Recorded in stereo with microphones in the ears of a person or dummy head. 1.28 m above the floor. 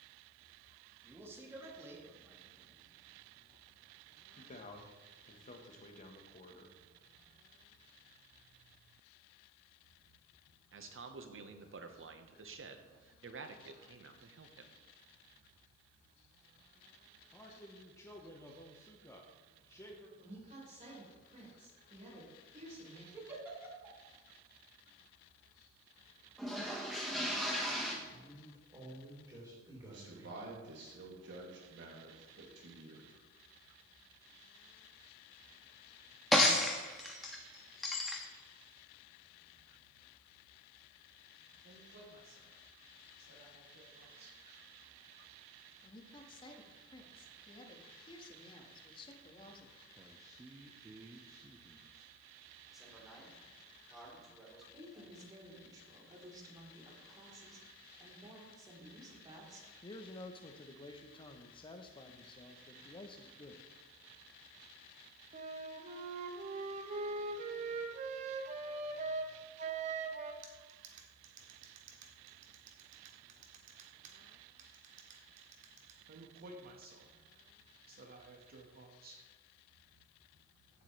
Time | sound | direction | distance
1.0 | a man speaking | 15° right (ahead or behind) | 2 m
4.4 | a man speaking | 40° left (ahead or behind) | 1.3 m
10.7 | a man speaking | 70° right (ahead or behind) | 1.2 m
17.3 | a man speaking | 15° left (ahead or behind) | 1.2 m
20.2 | a woman speaking | 45° right (ahead or behind) | 5 m
23.1 | a giggle | 15° right (ahead or behind) | 3 m
26.4 | a toilet flushing | centre (ahead or behind) | 1.4 m
28.1 | a man speaking | 20° right (ahead or behind) | 4 m
29.9 | a man speaking | 65° right (ahead or behind) | 2.5 m
36.3 | breaking glass | centre (ahead or behind) | 1.3 m
41.6 | a man speaking | 65° right (ahead or behind) | 4 m
45.8 | a woman speaking | 25° left (ahead or behind) | 1.8 m
50.0 | a man speaking | 15° right (ahead or behind) | 1.0 m
52.7 | a man speaking | 5° right (ahead or behind) | 4 m
54.7 | a woman speaking | 25° right (ahead or behind) | 3.5 m
59.8 | a man speaking | 25° left (ahead or behind) | 1.0 m
65.3 | a flute | 40° right (ahead or behind) | 1.1 m
70.4 | cutlery clinking | 50° right (ahead or behind) | 1.6 m
76.1 | a man speaking | 55° right (ahead or behind) | 1.6 m